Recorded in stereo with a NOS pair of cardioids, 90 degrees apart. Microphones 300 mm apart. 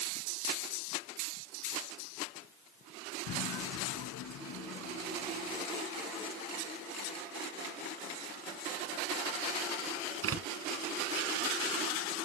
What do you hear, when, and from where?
3.3 s knocking: 70° left
10.2 s a door slam: 50° right